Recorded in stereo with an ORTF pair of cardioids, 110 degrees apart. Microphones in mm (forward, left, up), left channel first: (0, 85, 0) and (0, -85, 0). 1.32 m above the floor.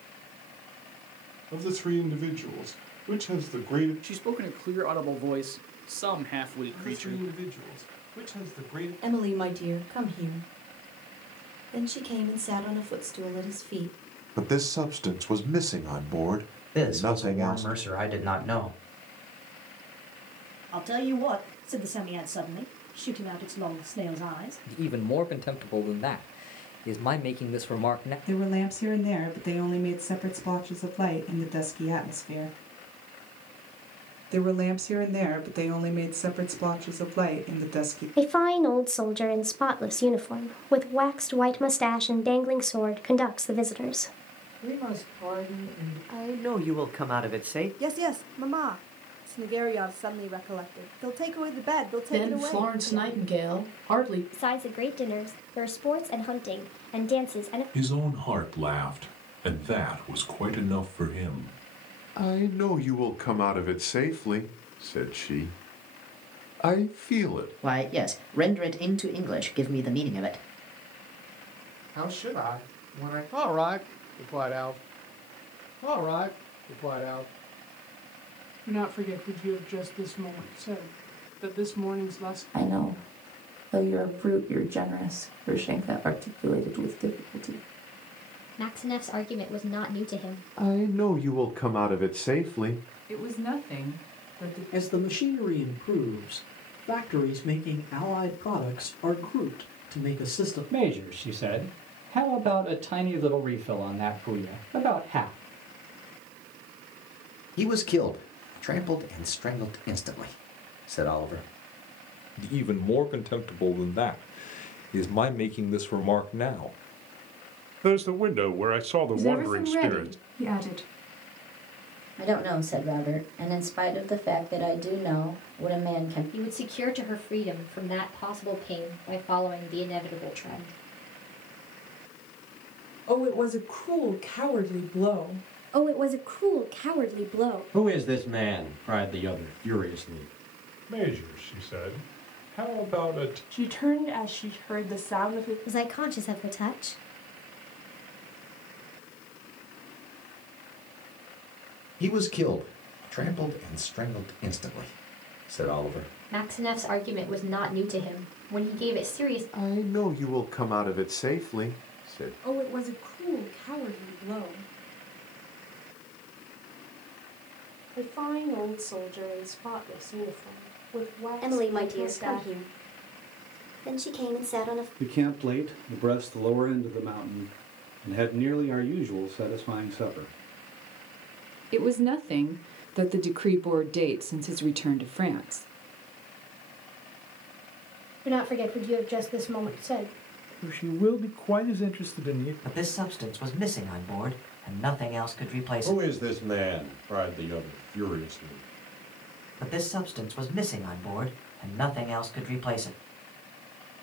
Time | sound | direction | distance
1.5 | a man speaking | 40° right | 1.5 m
4.0 | a man speaking | 60° right | 0.6 m
6.7 | a man speaking | 5° left | 1.8 m
9.0 | a woman speaking | 35° right | 1.5 m
14.4 | a man speaking | 20° right | 0.8 m
16.8 | a man speaking | 5° right | 1.8 m
20.7 | a woman speaking | 50° right | 1.7 m
24.7 | a man speaking | 55° left | 0.5 m
28.3 | a woman speaking | 35° left | 1.4 m
34.3 | a woman speaking | 70° right | 1.5 m
38.2 | a woman speaking | 5° left | 0.7 m
44.6 | a man speaking | 10° right | 1.7 m
46.1 | a man speaking | 10° right | 0.7 m
47.8 | a woman speaking | 25° right | 0.5 m
52.1 | a woman speaking | 70° right | 1.4 m
54.3 | a woman speaking | 35° left | 0.8 m
57.7 | a man speaking | 35° right | 1.5 m
62.2 | a man speaking | 65° left | 0.7 m
67.6 | a man speaking | 5° right | 1.2 m
72.0 | a man speaking | 65° right | 1.5 m
73.3 | a man speaking | 5° right | 0.6 m
75.8 | a man speaking | 45° left | 0.6 m
78.7 | a woman speaking | straight ahead | 1.9 m
82.5 | a woman speaking | 15° right | 1.7 m
88.6 | a woman speaking | 30° left | 0.6 m
90.6 | a man speaking | 5° left | 0.5 m
93.1 | a woman speaking | 10° left | 1.7 m
94.7 | a man speaking | 65° left | 1.0 m
100.7 | a man speaking | 45° right | 1.0 m
107.6 | a man speaking | 70° left | 0.9 m
112.4 | a man speaking | 50° left | 0.6 m
117.8 | a man speaking | 40° right | 0.5 m
119.2 | a woman speaking | 5° left | 2.0 m
122.2 | a woman speaking | 15° right | 1.7 m
126.3 | a woman speaking | 40° left | 1.0 m
133.1 | a woman speaking | 50° left | 1.3 m
135.7 | a woman speaking | 50° right | 0.6 m
137.7 | a man speaking | straight ahead | 2.0 m
140.9 | a man speaking | 5° right | 1.8 m
143.5 | a woman speaking | 10° left | 1.7 m
145.7 | a woman speaking | 50° left | 0.7 m
152.0 | a man speaking | 45° left | 1.2 m
156.3 | a woman speaking | 5° right | 1.8 m
159.5 | a man speaking | 20° left | 0.6 m
162.4 | a woman speaking | 5° right | 1.3 m
168.0 | a woman speaking | 10° right | 1.7 m
171.4 | a woman speaking | 5° right | 1.7 m
175.0 | a man speaking | 50° right | 0.7 m
181.7 | a woman speaking | 35° right | 0.7 m
188.2 | a woman speaking | straight ahead | 1.9 m
190.6 | a man speaking | 10° left | 0.8 m
192.6 | a man speaking | 5° left | 1.8 m
195.8 | a man speaking | 20° right | 1.6 m
199.6 | a man speaking | 5° left | 1.7 m